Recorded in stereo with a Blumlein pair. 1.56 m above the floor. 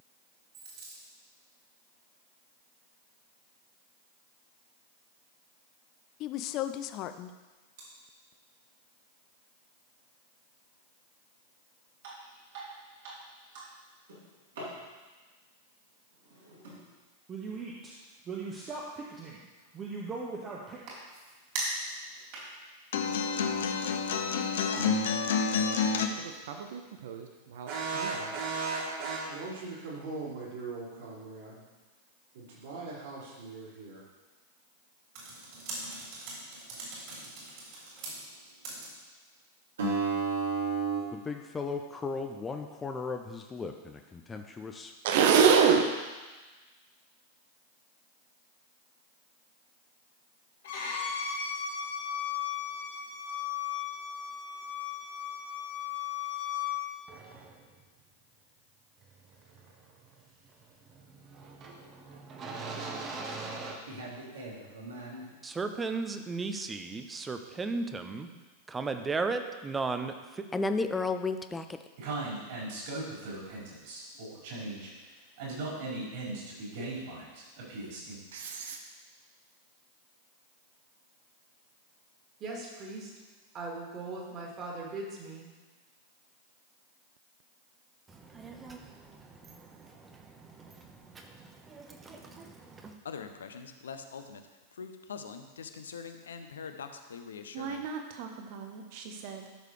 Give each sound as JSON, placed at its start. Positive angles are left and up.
{"t": 0.5, "sound": "a dropped coin", "azimuth_deg": -40, "distance_m": 3.5}
{"t": 6.2, "sound": "a woman speaking", "azimuth_deg": 40, "distance_m": 0.5}
{"t": 7.8, "sound": "chewing", "azimuth_deg": -60, "distance_m": 3.0}
{"t": 12.0, "sound": "dripping", "azimuth_deg": -55, "distance_m": 3.0}
{"t": 14.1, "sound": "a drawer", "azimuth_deg": -65, "distance_m": 4.5}
{"t": 17.3, "sound": "a woman speaking", "azimuth_deg": -25, "distance_m": 1.2}
{"t": 20.9, "sound": "a crack", "azimuth_deg": -45, "distance_m": 4.0}
{"t": 22.9, "sound": "a guitar", "azimuth_deg": 60, "distance_m": 0.7}
{"t": 26.2, "sound": "a man speaking", "azimuth_deg": -55, "distance_m": 0.7}
{"t": 27.7, "sound": "an alarm", "azimuth_deg": -50, "distance_m": 2.5}
{"t": 29.3, "sound": "a man speaking", "azimuth_deg": -60, "distance_m": 4.5}
{"t": 35.1, "sound": "typing on a keyboard", "azimuth_deg": -45, "distance_m": 4.0}
{"t": 39.8, "sound": "a guitar", "azimuth_deg": -65, "distance_m": 2.5}
{"t": 41.1, "sound": "a man speaking", "azimuth_deg": 15, "distance_m": 0.6}
{"t": 45.0, "sound": "a zipper", "azimuth_deg": -50, "distance_m": 0.7}
{"t": 50.6, "sound": "a violin", "azimuth_deg": 60, "distance_m": 1.7}
{"t": 57.1, "sound": "a sliding door", "azimuth_deg": -30, "distance_m": 1.2}
{"t": 63.9, "sound": "a man speaking", "azimuth_deg": -70, "distance_m": 3.0}
{"t": 65.4, "sound": "a man speaking", "azimuth_deg": -15, "distance_m": 0.7}
{"t": 70.5, "sound": "a woman speaking", "azimuth_deg": 10, "distance_m": 0.6}
{"t": 72.0, "sound": "a man speaking", "azimuth_deg": -50, "distance_m": 5.0}
{"t": 78.3, "sound": "writing", "azimuth_deg": -60, "distance_m": 0.8}
{"t": 82.4, "sound": "a woman speaking", "azimuth_deg": -30, "distance_m": 2.5}
{"t": 88.1, "sound": "a child speaking", "azimuth_deg": -15, "distance_m": 1.1}
{"t": 93.0, "sound": "a man speaking", "azimuth_deg": 65, "distance_m": 0.7}
{"t": 97.5, "sound": "a woman speaking", "azimuth_deg": -45, "distance_m": 1.2}